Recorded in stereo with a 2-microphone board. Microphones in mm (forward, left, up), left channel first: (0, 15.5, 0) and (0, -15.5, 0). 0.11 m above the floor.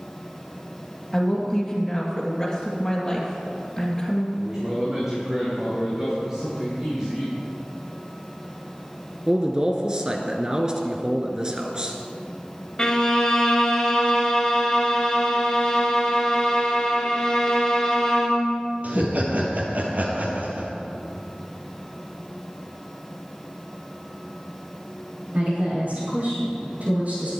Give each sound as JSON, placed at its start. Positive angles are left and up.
{"t": 1.1, "sound": "a woman speaking", "side_deg": 10, "distance_m": 2.0}
{"t": 4.4, "sound": "a man speaking", "side_deg": -15, "distance_m": 5.5}
{"t": 9.3, "sound": "a man speaking", "side_deg": -25, "distance_m": 1.2}
{"t": 12.8, "sound": "a violin", "side_deg": 20, "distance_m": 1.8}
{"t": 18.8, "sound": "laughter", "side_deg": -60, "distance_m": 3.0}
{"t": 25.3, "sound": "a woman speaking", "side_deg": -55, "distance_m": 5.5}